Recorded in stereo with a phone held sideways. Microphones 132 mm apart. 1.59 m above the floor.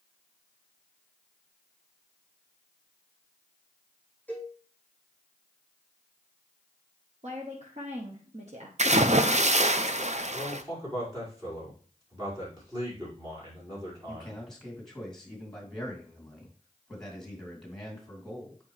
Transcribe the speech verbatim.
Why are they crying, Mitya? Well, talk about that fellow, about that plague of mine another You time. cannot escape a choice even by varying the money, for that is either a demand for gold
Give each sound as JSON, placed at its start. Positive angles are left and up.
{"t": 4.3, "sound": "a cowbell", "side_deg": 10, "distance_m": 5.5}
{"t": 7.2, "sound": "a woman speaking", "side_deg": -60, "distance_m": 1.1}
{"t": 8.8, "sound": "a splash", "side_deg": -60, "distance_m": 0.5}
{"t": 10.3, "sound": "a man speaking", "side_deg": -30, "distance_m": 5.0}
{"t": 14.1, "sound": "a man speaking", "side_deg": 5, "distance_m": 2.5}